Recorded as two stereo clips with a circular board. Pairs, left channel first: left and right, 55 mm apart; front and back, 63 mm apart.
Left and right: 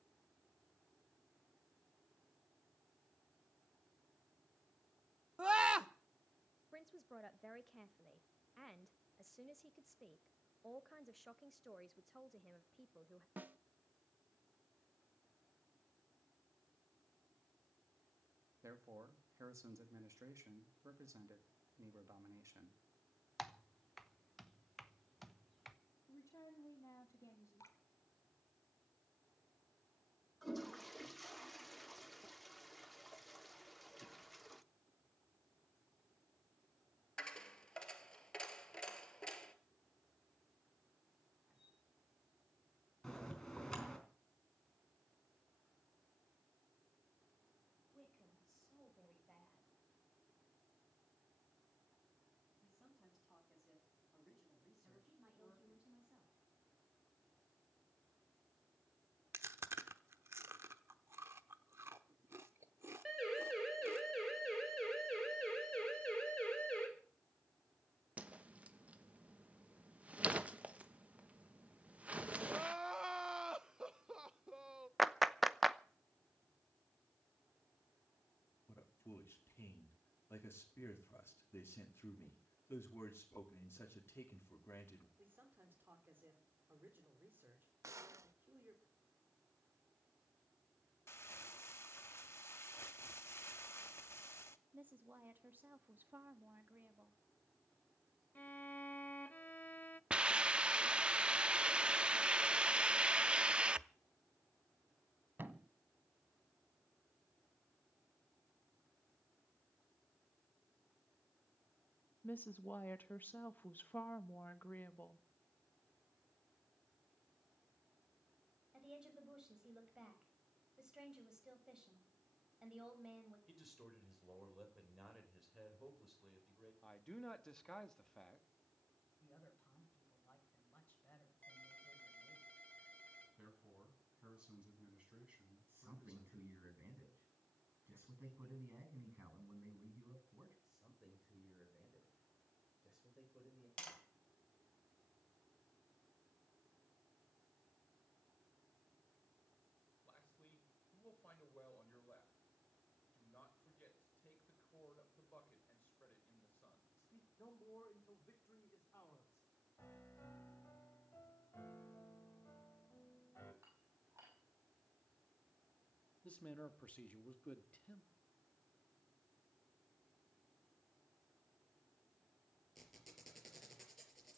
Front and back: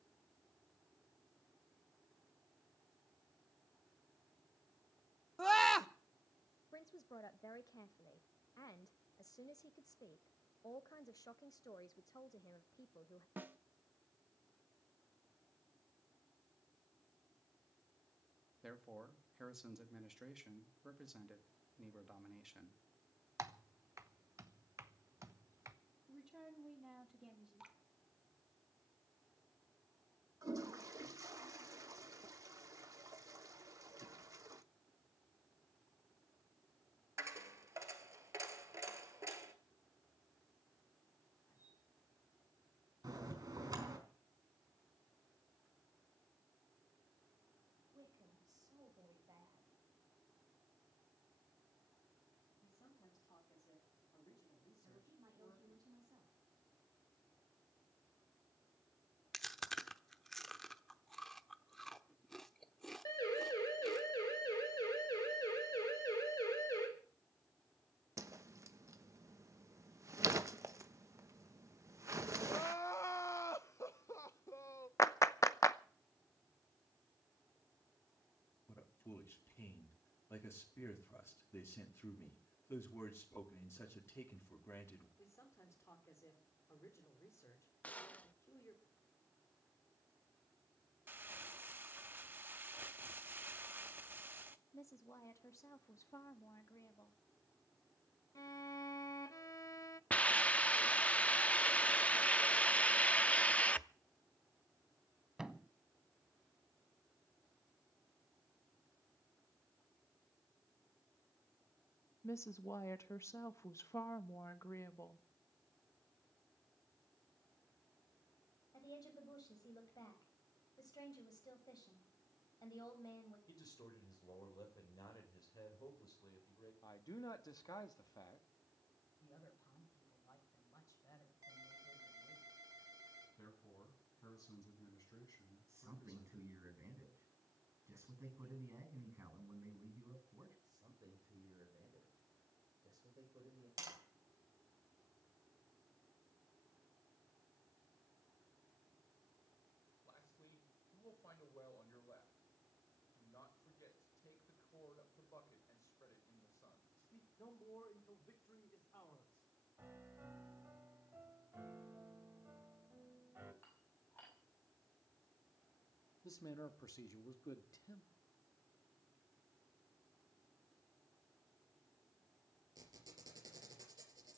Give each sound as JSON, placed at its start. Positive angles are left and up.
{"t": 5.4, "sound": "a scream", "azimuth_deg": -70, "distance_m": 0.7}
{"t": 6.7, "sound": "a man speaking", "azimuth_deg": 0, "distance_m": 0.9}
{"t": 13.4, "sound": "a snare drum", "azimuth_deg": -130, "distance_m": 0.6}
{"t": 18.6, "sound": "a man speaking", "azimuth_deg": -95, "distance_m": 2.0}
{"t": 23.4, "sound": "typing on a keyboard", "azimuth_deg": 175, "distance_m": 1.1}
{"t": 26.1, "sound": "a woman speaking", "azimuth_deg": 100, "distance_m": 2.0}
{"t": 27.6, "sound": "dripping", "azimuth_deg": 105, "distance_m": 1.7}
{"t": 30.4, "sound": "a toilet flushing", "azimuth_deg": 175, "distance_m": 0.8}
{"t": 37.2, "sound": "a dropped coin", "azimuth_deg": 160, "distance_m": 1.5}
{"t": 41.5, "sound": "a squeak", "azimuth_deg": -15, "distance_m": 5.5}
{"t": 43.0, "sound": "a bell", "azimuth_deg": 170, "distance_m": 4.0}
{"t": 47.9, "sound": "a woman speaking", "azimuth_deg": 175, "distance_m": 6.0}
{"t": 52.6, "sound": "a man speaking", "azimuth_deg": 0, "distance_m": 8.0}
{"t": 54.8, "sound": "a woman speaking", "azimuth_deg": -160, "distance_m": 6.5}
{"t": 59.3, "sound": "chewing", "azimuth_deg": -85, "distance_m": 0.8}
{"t": 63.0, "sound": "a siren", "azimuth_deg": -5, "distance_m": 5.0}
{"t": 68.2, "sound": "a whoosh", "azimuth_deg": -150, "distance_m": 0.9}
{"t": 72.5, "sound": "crying", "azimuth_deg": -20, "distance_m": 0.6}
{"t": 75.0, "sound": "a clap", "azimuth_deg": 0, "distance_m": 0.7}
{"t": 78.7, "sound": "a man speaking", "azimuth_deg": 45, "distance_m": 2.5}
{"t": 85.2, "sound": "a man speaking", "azimuth_deg": -40, "distance_m": 3.5}
{"t": 87.8, "sound": "a gunshot", "azimuth_deg": -65, "distance_m": 0.6}
{"t": 91.1, "sound": "crumpling", "azimuth_deg": 125, "distance_m": 0.9}
{"t": 94.7, "sound": "a woman speaking", "azimuth_deg": -35, "distance_m": 1.5}
{"t": 98.3, "sound": "a violin", "azimuth_deg": 30, "distance_m": 0.5}
{"t": 100.1, "sound": "a hiss", "azimuth_deg": -40, "distance_m": 0.5}
{"t": 105.4, "sound": "a thud", "azimuth_deg": -105, "distance_m": 1.1}
{"t": 112.2, "sound": "a woman speaking", "azimuth_deg": 40, "distance_m": 1.3}
{"t": 118.7, "sound": "a woman speaking", "azimuth_deg": -15, "distance_m": 6.0}
{"t": 123.5, "sound": "a man speaking", "azimuth_deg": -5, "distance_m": 5.0}
{"t": 126.8, "sound": "a man speaking", "azimuth_deg": 10, "distance_m": 1.6}
{"t": 129.2, "sound": "a woman speaking", "azimuth_deg": 25, "distance_m": 5.0}
{"t": 131.4, "sound": "a ringtone", "azimuth_deg": 155, "distance_m": 5.5}
{"t": 133.4, "sound": "a man speaking", "azimuth_deg": -20, "distance_m": 8.0}
{"t": 135.7, "sound": "a man speaking", "azimuth_deg": -135, "distance_m": 9.0}
{"t": 140.6, "sound": "a man speaking", "azimuth_deg": -170, "distance_m": 4.0}
{"t": 143.8, "sound": "tapping", "azimuth_deg": 160, "distance_m": 3.5}
{"t": 150.1, "sound": "a man speaking", "azimuth_deg": 30, "distance_m": 5.0}
{"t": 157.0, "sound": "a man speaking", "azimuth_deg": 35, "distance_m": 3.0}
{"t": 159.8, "sound": "a piano", "azimuth_deg": 125, "distance_m": 2.0}
{"t": 163.6, "sound": "dishes clattering", "azimuth_deg": -60, "distance_m": 5.5}
{"t": 166.2, "sound": "a man speaking", "azimuth_deg": 25, "distance_m": 1.8}
{"t": 172.8, "sound": "a squeak", "azimuth_deg": 175, "distance_m": 4.5}